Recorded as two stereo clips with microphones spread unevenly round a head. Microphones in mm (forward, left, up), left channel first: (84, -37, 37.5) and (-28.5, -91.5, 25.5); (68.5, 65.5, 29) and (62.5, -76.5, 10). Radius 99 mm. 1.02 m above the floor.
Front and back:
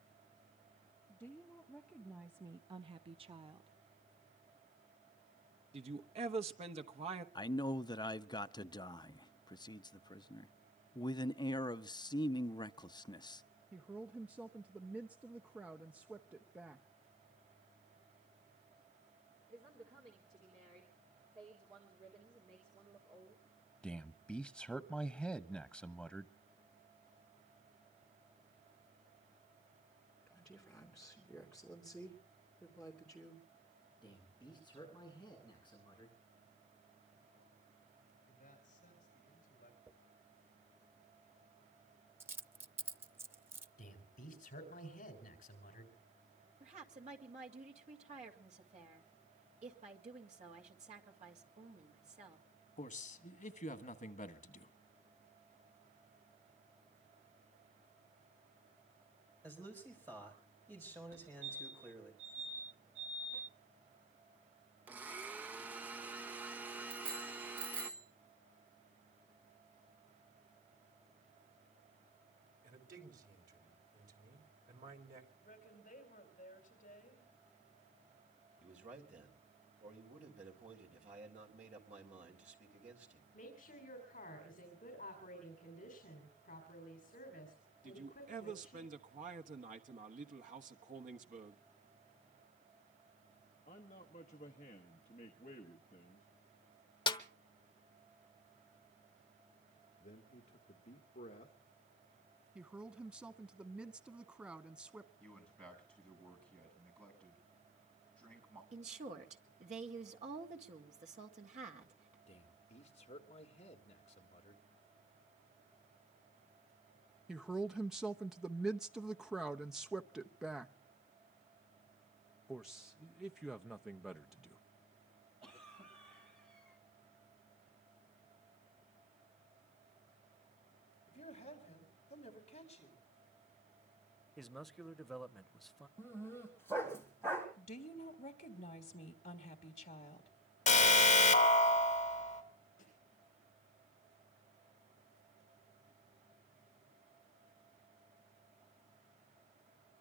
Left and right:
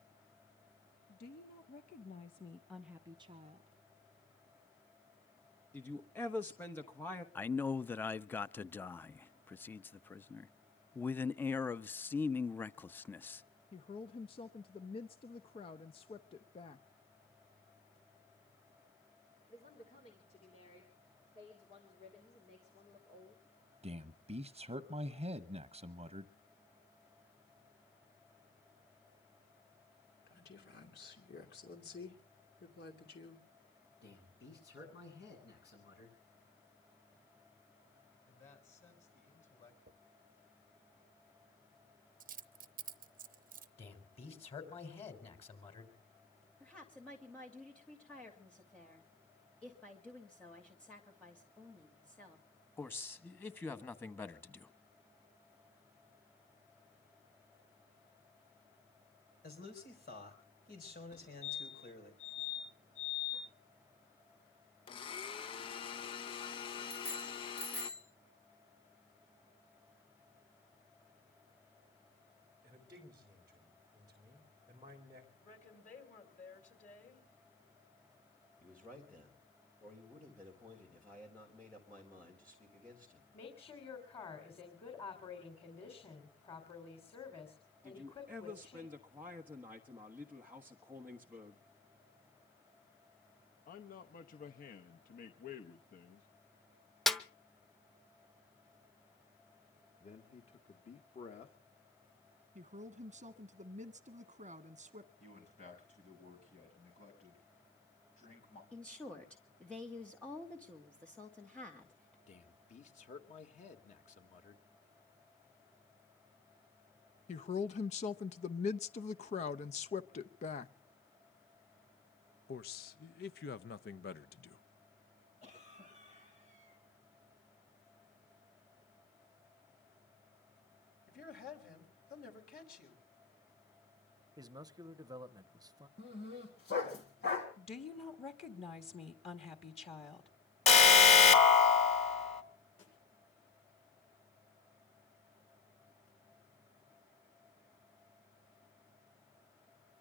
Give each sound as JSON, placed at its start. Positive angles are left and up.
{"t": 1.1, "sound": "a woman speaking", "azimuth_deg": 105, "distance_m": 1.5}
{"t": 5.7, "sound": "a man speaking", "azimuth_deg": 170, "distance_m": 0.9}
{"t": 7.3, "sound": "a man speaking", "azimuth_deg": 10, "distance_m": 0.6}
{"t": 13.7, "sound": "a woman speaking", "azimuth_deg": 135, "distance_m": 0.7}
{"t": 19.5, "sound": "a woman speaking", "azimuth_deg": 145, "distance_m": 3.0}
{"t": 23.8, "sound": "a man speaking", "azimuth_deg": -65, "distance_m": 0.8}
{"t": 30.3, "sound": "a woman speaking", "azimuth_deg": 115, "distance_m": 2.5}
{"t": 34.0, "sound": "a man speaking", "azimuth_deg": 105, "distance_m": 10.0}
{"t": 38.3, "sound": "a man speaking", "azimuth_deg": 50, "distance_m": 6.0}
{"t": 39.9, "sound": "a dropped coin", "azimuth_deg": -80, "distance_m": 0.7}
{"t": 43.8, "sound": "a man speaking", "azimuth_deg": 40, "distance_m": 3.5}
{"t": 46.6, "sound": "a woman speaking", "azimuth_deg": 175, "distance_m": 2.5}
{"t": 52.8, "sound": "a man speaking", "azimuth_deg": 10, "distance_m": 1.3}
{"t": 59.4, "sound": "a man speaking", "azimuth_deg": 135, "distance_m": 4.5}
{"t": 61.1, "sound": "a fire alarm", "azimuth_deg": 170, "distance_m": 5.5}
{"t": 64.9, "sound": "a blender", "azimuth_deg": 140, "distance_m": 0.5}
{"t": 66.9, "sound": "a bicycle bell", "azimuth_deg": 140, "distance_m": 5.5}
{"t": 72.6, "sound": "a man speaking", "azimuth_deg": -165, "distance_m": 4.0}
{"t": 75.4, "sound": "a woman speaking", "azimuth_deg": 55, "distance_m": 5.0}
{"t": 78.6, "sound": "a man speaking", "azimuth_deg": 170, "distance_m": 3.5}
{"t": 83.3, "sound": "a woman speaking", "azimuth_deg": 40, "distance_m": 3.5}
{"t": 87.8, "sound": "a man speaking", "azimuth_deg": -170, "distance_m": 1.2}
{"t": 93.7, "sound": "a man speaking", "azimuth_deg": 70, "distance_m": 1.0}
{"t": 97.1, "sound": "a snare drum", "azimuth_deg": 5, "distance_m": 0.9}
{"t": 100.0, "sound": "a man speaking", "azimuth_deg": 45, "distance_m": 1.4}
{"t": 102.5, "sound": "a woman speaking", "azimuth_deg": -85, "distance_m": 1.1}
{"t": 105.2, "sound": "a man speaking", "azimuth_deg": 140, "distance_m": 6.5}
{"t": 108.7, "sound": "a woman speaking", "azimuth_deg": 175, "distance_m": 2.0}
{"t": 112.3, "sound": "a man speaking", "azimuth_deg": 55, "distance_m": 1.7}
{"t": 117.3, "sound": "a woman speaking", "azimuth_deg": 125, "distance_m": 0.7}
{"t": 122.5, "sound": "a man speaking", "azimuth_deg": 120, "distance_m": 0.5}
{"t": 125.4, "sound": "a cough", "azimuth_deg": 145, "distance_m": 5.5}
{"t": 131.1, "sound": "a man speaking", "azimuth_deg": 75, "distance_m": 4.0}
{"t": 134.4, "sound": "a man speaking", "azimuth_deg": -70, "distance_m": 0.9}
{"t": 136.0, "sound": "a dog barking", "azimuth_deg": 125, "distance_m": 3.0}
{"t": 137.6, "sound": "a woman speaking", "azimuth_deg": 40, "distance_m": 1.7}
{"t": 140.7, "sound": "an alarm", "azimuth_deg": 45, "distance_m": 2.5}
{"t": 142.8, "sound": "a snare drum", "azimuth_deg": 60, "distance_m": 7.5}